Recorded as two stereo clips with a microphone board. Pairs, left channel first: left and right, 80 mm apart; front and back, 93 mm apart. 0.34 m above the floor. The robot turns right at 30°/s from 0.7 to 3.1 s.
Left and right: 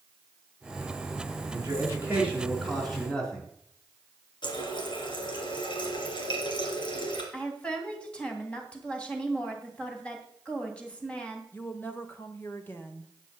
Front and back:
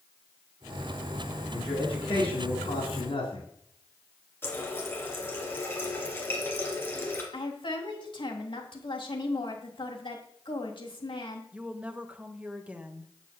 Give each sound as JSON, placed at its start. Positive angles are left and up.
{"t": 1.5, "sound": "a man speaking", "azimuth_deg": -40, "distance_m": 4.5}
{"t": 4.4, "sound": "a running tap", "azimuth_deg": 65, "distance_m": 3.0}
{"t": 7.3, "sound": "a woman speaking", "azimuth_deg": 15, "distance_m": 3.0}
{"t": 11.5, "sound": "a woman speaking", "azimuth_deg": 120, "distance_m": 1.4}